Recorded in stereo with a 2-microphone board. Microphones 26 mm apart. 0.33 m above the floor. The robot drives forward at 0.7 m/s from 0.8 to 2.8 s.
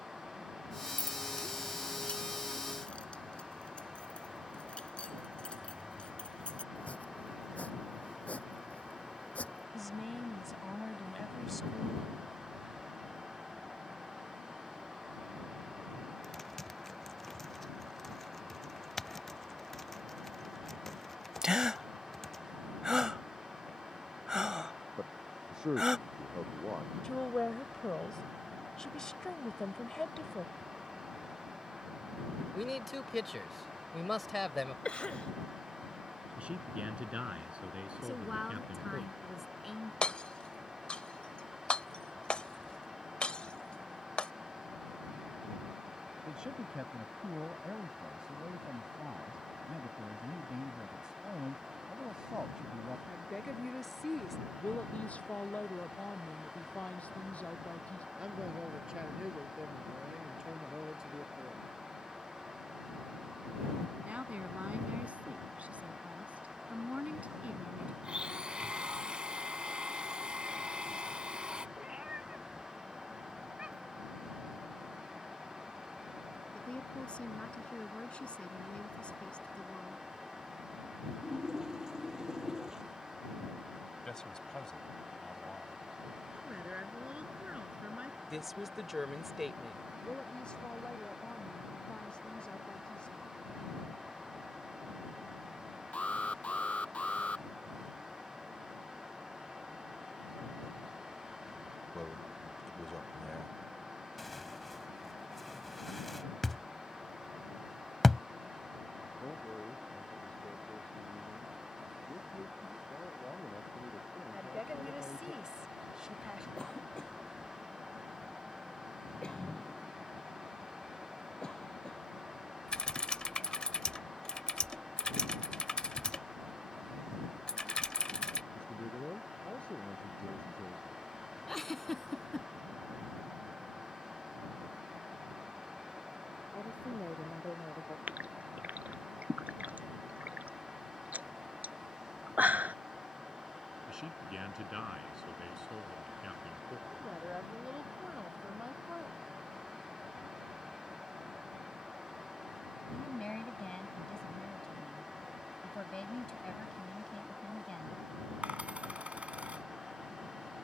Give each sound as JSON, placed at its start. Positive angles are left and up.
{"t": 0.9, "sound": "keys jangling", "side_deg": 60}
{"t": 6.8, "sound": "chopping", "side_deg": 60}
{"t": 9.7, "sound": "a woman speaking", "side_deg": 5}
{"t": 16.2, "sound": "typing on a keyboard", "side_deg": 10}
{"t": 21.4, "sound": "a gasp", "side_deg": -20}
{"t": 25.0, "sound": "a man speaking", "side_deg": -25}
{"t": 27.0, "sound": "a woman speaking", "side_deg": 20}
{"t": 32.5, "sound": "a man speaking", "side_deg": -5}
{"t": 34.9, "sound": "a cough", "side_deg": 45}
{"t": 36.4, "sound": "a man speaking", "side_deg": -45}
{"t": 38.0, "sound": "a woman speaking", "side_deg": -10}
{"t": 40.0, "sound": "hammering", "side_deg": 40}
{"t": 46.2, "sound": "a man speaking", "side_deg": -35}
{"t": 53.1, "sound": "a woman speaking", "side_deg": 5}
{"t": 54.5, "sound": "a woman speaking", "side_deg": 60}
{"t": 58.1, "sound": "a man speaking", "side_deg": -30}
{"t": 64.0, "sound": "a woman speaking", "side_deg": -60}
{"t": 68.0, "sound": "a blender", "side_deg": -35}
{"t": 71.8, "sound": "a cat meowing", "side_deg": -40}
{"t": 76.5, "sound": "a woman speaking", "side_deg": 45}
{"t": 81.2, "sound": "a splash", "side_deg": -25}
{"t": 84.0, "sound": "a man speaking", "side_deg": 25}
{"t": 86.3, "sound": "a woman speaking", "side_deg": -50}
{"t": 88.3, "sound": "a woman speaking", "side_deg": -10}
{"t": 89.9, "sound": "a woman speaking", "side_deg": 40}
{"t": 95.9, "sound": "an alarm", "side_deg": 50}
{"t": 101.9, "sound": "a man speaking", "side_deg": 10}
{"t": 104.2, "sound": "tearing paper", "side_deg": 5}
{"t": 106.4, "sound": "a thud", "side_deg": 10}
{"t": 109.2, "sound": "a man speaking", "side_deg": 55}
{"t": 114.3, "sound": "a woman speaking", "side_deg": -25}
{"t": 116.6, "sound": "a cough", "side_deg": 35}
{"t": 122.7, "sound": "typing on a keyboard", "side_deg": 35}
{"t": 128.5, "sound": "a man speaking", "side_deg": 45}
{"t": 131.5, "sound": "a giggle", "side_deg": 15}
{"t": 136.5, "sound": "a woman speaking", "side_deg": 75}
{"t": 138.1, "sound": "a gasp", "side_deg": -80}
{"t": 143.9, "sound": "a man speaking", "side_deg": -20}
{"t": 146.9, "sound": "a woman speaking", "side_deg": -35}
{"t": 152.9, "sound": "a woman speaking", "side_deg": 35}
{"t": 158.4, "sound": "a dropped coin", "side_deg": -60}